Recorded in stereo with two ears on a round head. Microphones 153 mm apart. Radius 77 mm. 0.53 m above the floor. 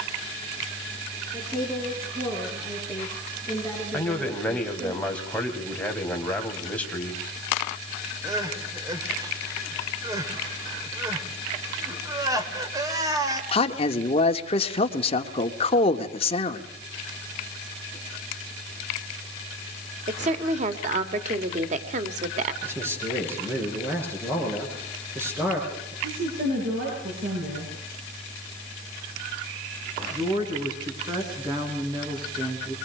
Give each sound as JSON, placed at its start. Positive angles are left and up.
{"t": 1.3, "sound": "a woman speaking", "side_deg": -10, "distance_m": 9.5}
{"t": 3.9, "sound": "a man speaking", "side_deg": 10, "distance_m": 3.5}
{"t": 8.2, "sound": "crying", "side_deg": -20, "distance_m": 2.5}
{"t": 13.5, "sound": "a man speaking", "side_deg": 35, "distance_m": 1.5}
{"t": 20.1, "sound": "a woman speaking", "side_deg": -45, "distance_m": 1.9}
{"t": 22.6, "sound": "a man speaking", "side_deg": -15, "distance_m": 8.0}
{"t": 26.0, "sound": "a woman speaking", "side_deg": -80, "distance_m": 8.5}
{"t": 30.1, "sound": "a woman speaking", "side_deg": -30, "distance_m": 7.0}